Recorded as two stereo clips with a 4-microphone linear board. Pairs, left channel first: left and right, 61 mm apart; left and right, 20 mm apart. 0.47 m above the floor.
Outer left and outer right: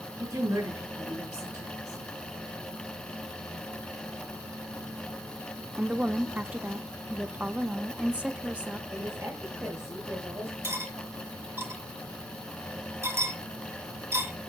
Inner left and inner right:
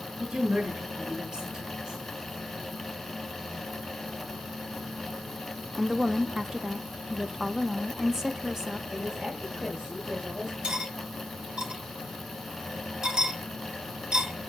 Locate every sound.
0.2 s a woman speaking: 65° right (ahead or behind), 7 m
5.8 s a woman speaking: 20° right (ahead or behind), 0.7 m
8.9 s a woman speaking: 50° right (ahead or behind), 8.5 m
10.6 s cutlery clinking: 45° right (ahead or behind), 1.9 m